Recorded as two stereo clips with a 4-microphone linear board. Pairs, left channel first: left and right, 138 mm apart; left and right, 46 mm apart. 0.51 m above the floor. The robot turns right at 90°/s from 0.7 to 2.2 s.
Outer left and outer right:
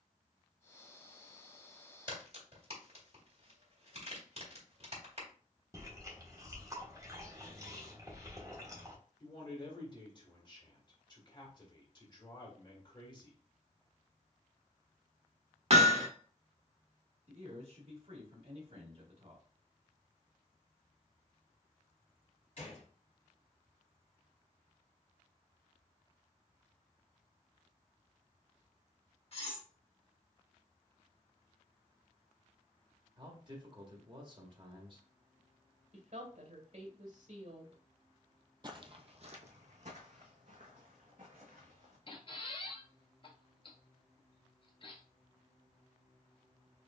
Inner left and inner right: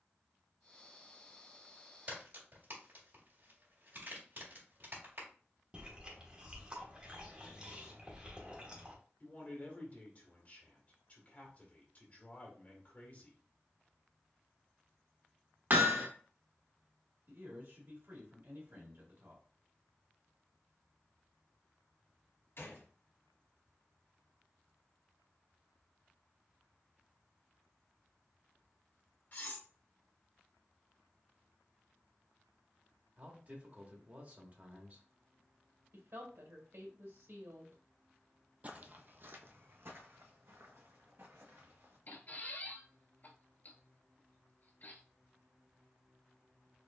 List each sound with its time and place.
2.1 s a crack: 35° right (ahead or behind), 2 m; by 5.3 s 45° right (ahead or behind), 2 m
5.7 s chewing: 25° right (ahead or behind), 1.1 m
9.2 s a man speaking: 35° left (ahead or behind), 1.7 m
15.7 s hammering: 50° right (ahead or behind), 0.8 m
17.3 s a man speaking: 50° right (ahead or behind), 2 m
22.6 s a gunshot: 60° left (ahead or behind), 1.5 m
29.3 s cutlery clinking: 45° left (ahead or behind), 0.9 m
33.2 s a man speaking: 35° right (ahead or behind), 1.4 m
35.9 s a woman speaking: 60° right (ahead or behind), 1.9 m
38.6 s footsteps: 35° right (ahead or behind), 0.6 m; by 42.0 s 60° right (ahead or behind), 2 m
42.1 s a squeak: 40° left (ahead or behind), 0.9 m